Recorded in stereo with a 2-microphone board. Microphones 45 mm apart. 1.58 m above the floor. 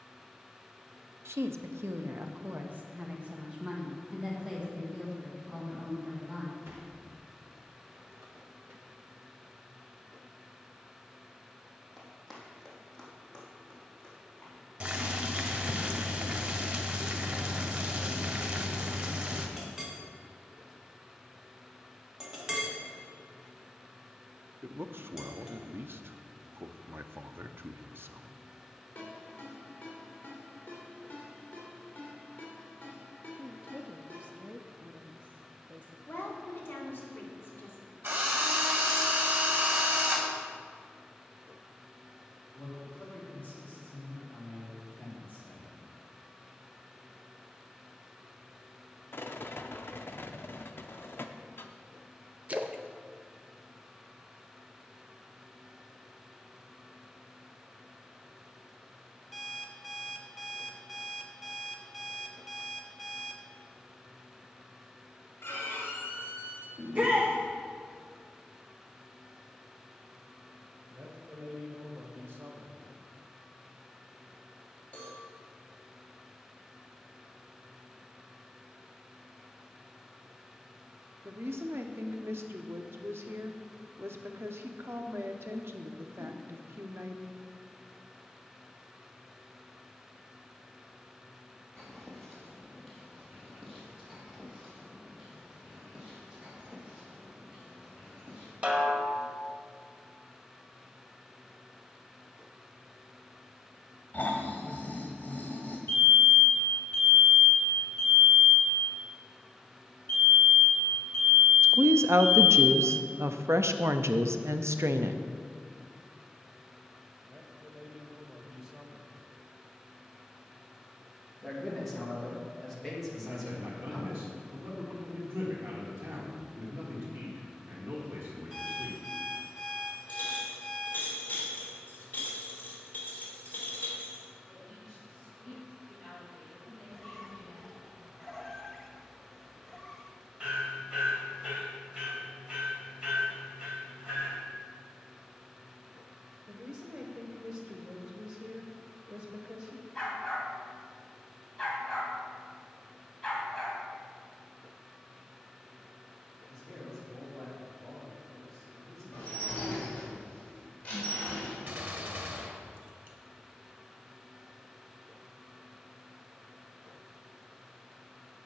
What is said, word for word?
"She is peculiar, of course, having so much money, and that place they field her with all her own early life." "It looks swell, at least," quoth my father to himself. Well, put it down the street, suggested the Well, the play consists mainly on a famine setting. That play will look and sell well. The reason I think Mister Woods was here was because he called my attention to the fact of Q ninety. Squeeze out the juice of fresh oranges and strain it. That play will look and sell well. Their goodness, however, has Bates When I say insisted. my goodness, the weather looks to be dripping out of the town, with nothing to eat and no place in which to sleep. It eats sweets the alligator when they see him again. The reason I think Mister Woods was here was because he His hair was coal black with bald, of course. The reason I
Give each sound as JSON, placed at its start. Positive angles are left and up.
{"t": 1.2, "sound": "a woman speaking", "side_deg": -65, "distance_m": 0.6}
{"t": 6.7, "sound": "a sliding door", "side_deg": -60, "distance_m": 1.4}
{"t": 12.0, "sound": "running footsteps", "side_deg": 0, "distance_m": 2.5}
{"t": 14.8, "sound": "boiling", "side_deg": -30, "distance_m": 1.7}
{"t": 19.6, "sound": "a clink", "side_deg": -15, "distance_m": 1.9}
{"t": 24.6, "sound": "a man speaking", "side_deg": -55, "distance_m": 0.5}
{"t": 28.9, "sound": "a ringtone", "side_deg": 40, "distance_m": 3.0}
{"t": 33.4, "sound": "a woman speaking", "side_deg": -30, "distance_m": 0.5}
{"t": 36.1, "sound": "a woman speaking", "side_deg": 45, "distance_m": 2.0}
{"t": 38.0, "sound": "a drill", "side_deg": -65, "distance_m": 3.0}
{"t": 42.5, "sound": "a man speaking", "side_deg": 35, "distance_m": 4.0}
{"t": 49.1, "sound": "a rattle", "side_deg": 55, "distance_m": 0.6}
{"t": 52.5, "sound": "a splash", "side_deg": -35, "distance_m": 0.6}
{"t": 59.3, "sound": "an alarm clock", "side_deg": -5, "distance_m": 0.9}
{"t": 65.4, "sound": "a violin", "side_deg": 70, "distance_m": 2.0}
{"t": 66.8, "sound": "a shout", "side_deg": -35, "distance_m": 1.2}
{"t": 70.9, "sound": "a man speaking", "side_deg": -50, "distance_m": 1.2}
{"t": 74.9, "sound": "a cowbell", "side_deg": 25, "distance_m": 3.5}
{"t": 81.2, "sound": "a woman speaking", "side_deg": -60, "distance_m": 0.8}
{"t": 86.2, "sound": "a whoosh", "side_deg": 20, "distance_m": 1.6}
{"t": 91.8, "sound": "footsteps", "side_deg": 10, "distance_m": 3.0}
{"t": 98.6, "sound": "a snare drum", "side_deg": -35, "distance_m": 1.6}
{"t": 104.1, "sound": "snoring", "side_deg": 40, "distance_m": 1.7}
{"t": 105.9, "sound": "a fire alarm", "side_deg": 65, "distance_m": 2.0}
{"t": 111.6, "sound": "a woman speaking", "side_deg": -85, "distance_m": 0.5}
{"t": 117.2, "sound": "a man speaking", "side_deg": -15, "distance_m": 1.1}
{"t": 121.4, "sound": "a man speaking", "side_deg": 5, "distance_m": 2.5}
{"t": 123.1, "sound": "a man speaking", "side_deg": -70, "distance_m": 1.7}
{"t": 128.5, "sound": "an alarm clock", "side_deg": -10, "distance_m": 3.0}
{"t": 130.1, "sound": "a clink", "side_deg": 40, "distance_m": 2.5}
{"t": 134.5, "sound": "a woman speaking", "side_deg": 0, "distance_m": 4.5}
{"t": 136.9, "sound": "a squeak", "side_deg": 5, "distance_m": 1.0}
{"t": 140.4, "sound": "hammering", "side_deg": -25, "distance_m": 3.0}
{"t": 146.5, "sound": "a woman speaking", "side_deg": -50, "distance_m": 1.2}
{"t": 149.9, "sound": "a dog barking", "side_deg": 10, "distance_m": 3.0}
{"t": 156.5, "sound": "a man speaking", "side_deg": 5, "distance_m": 4.0}
{"t": 159.1, "sound": "dishes clattering", "side_deg": 25, "distance_m": 4.0}
{"t": 161.7, "sound": "a gunshot", "side_deg": -45, "distance_m": 1.1}